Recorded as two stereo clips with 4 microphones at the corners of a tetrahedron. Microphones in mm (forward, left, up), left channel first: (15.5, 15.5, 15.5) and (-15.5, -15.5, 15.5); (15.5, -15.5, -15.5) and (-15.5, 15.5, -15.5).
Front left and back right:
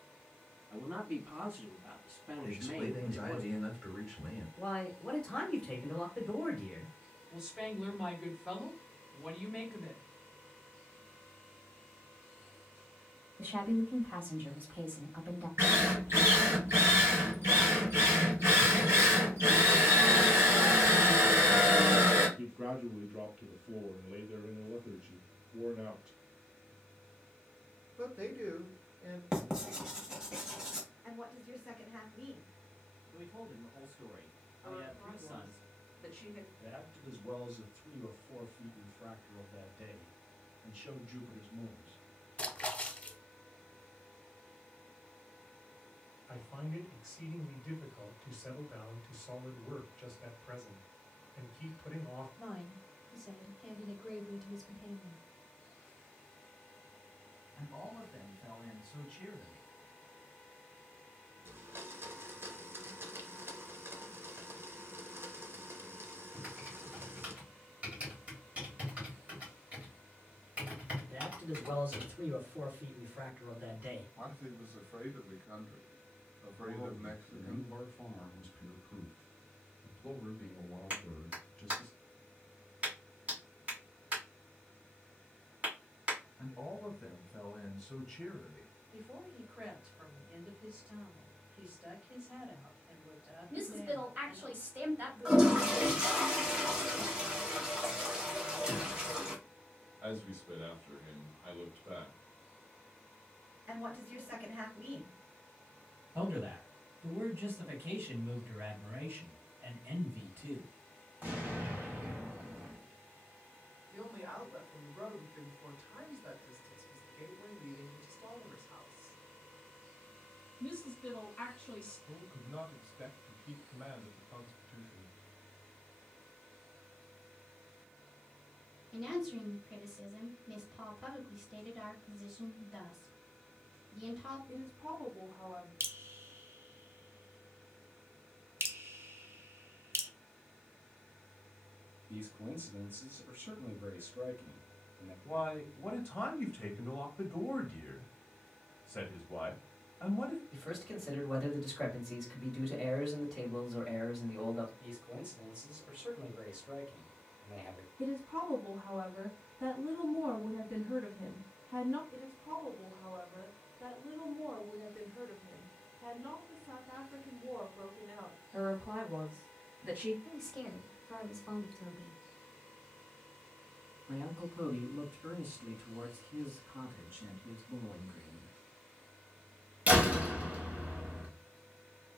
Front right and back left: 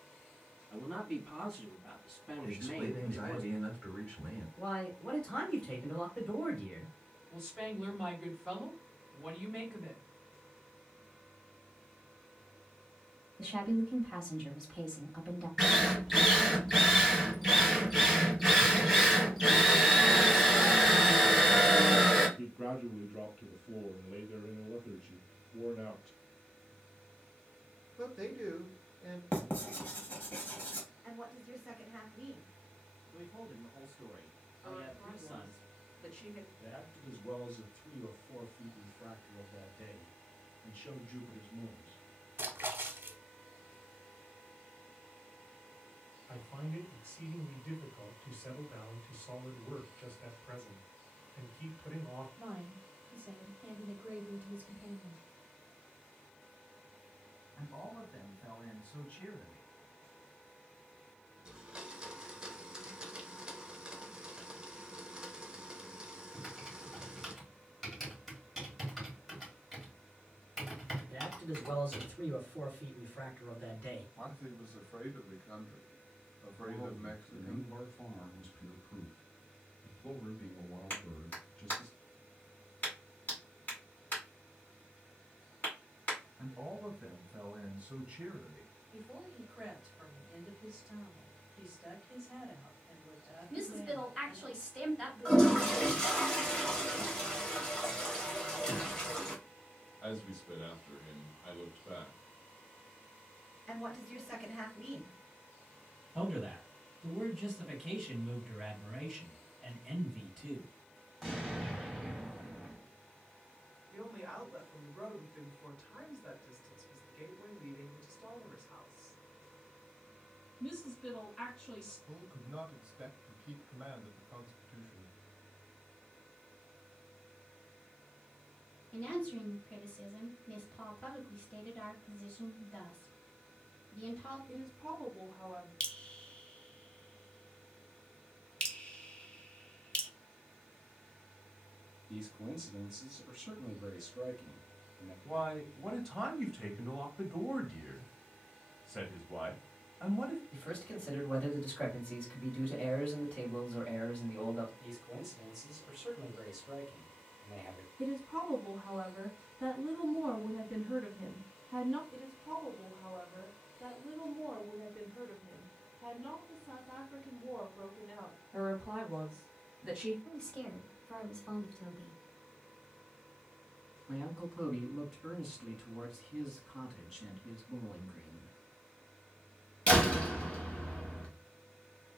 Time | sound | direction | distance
0.7 | a man speaking | 115° right | 1.9 m
2.4 | a man speaking | 35° right | 1.7 m
4.6 | a man speaking | 5° right | 1.0 m
7.3 | a woman speaking | 75° right | 1.2 m
13.4 | a woman speaking | 115° right | 2 m
15.6 | a drill | 125° right | 2 m
22.4 | a man speaking | 100° right | 0.9 m
28.0 | a man speaking | 135° right | 1.8 m
29.3 | writing | 65° right | 1.0 m
31.0 | a woman speaking | 130° right | 1.1 m
33.1 | a man speaking | 90° right | 2.5 m
34.6 | a woman speaking | 10° left | 1.7 m
36.6 | a man speaking | 75° right | 1.5 m
42.4 | a splash | 110° left | 0.5 m
46.3 | a man speaking | 30° right | 1.7 m
52.4 | a woman speaking | 130° left | 1.0 m
57.6 | a man speaking | 30° right | 1.8 m
61.5 | a blender | 150° right | 0.7 m
66.3 | typing on a keyboard | 125° right | 1.7 m
71.1 | a man speaking | 85° right | 2 m
74.2 | a man speaking | 90° right | 2.5 m
76.6 | a man speaking | 35° right | 1.5 m
80.9 | a clap | 80° right | 2.0 m
86.4 | a man speaking | 150° left | 1.2 m
88.9 | a woman speaking | 130° right | 1.4 m
93.5 | a woman speaking | 105° right | 2 m
95.2 | a toilet flushing | 80° right | 1.1 m
100.0 | a man speaking | 115° right | 1.8 m
103.7 | a woman speaking | 125° right | 2.5 m
106.2 | a man speaking | 125° right | 2.5 m
111.2 | an explosion | 120° right | 1.8 m
113.9 | a woman speaking | 105° right | 2.5 m
120.6 | a woman speaking | 20° left | 1.4 m
122.1 | a man speaking | 175° right | 1.0 m
128.9 | a woman speaking | 55° right | 1.3 m
134.5 | a woman speaking | 130° right | 2 m
135.8 | dripping | 105° right | 0.5 m
142.1 | a man speaking | 125° right | 2 m
145.2 | a man speaking | 20° left | 1.0 m
150.5 | a man speaking | 45° right | 1.5 m
154.8 | a man speaking | 140° right | 1.2 m
158.0 | a woman speaking | 125° right | 2 m
162.1 | a woman speaking | 135° right | 1.8 m
168.5 | a woman speaking | 145° right | 1.3 m
170.2 | a woman speaking | 20° right | 1.0 m
174.1 | a man speaking | 125° right | 2 m
179.9 | a door slam | 95° right | 0.9 m